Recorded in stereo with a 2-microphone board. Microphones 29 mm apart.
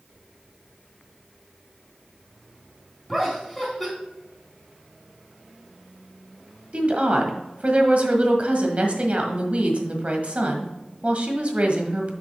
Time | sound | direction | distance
3.1 | laughter | centre (ahead or behind) | 1.7 m
6.7 | a woman speaking | 45° right (ahead or behind) | 1.5 m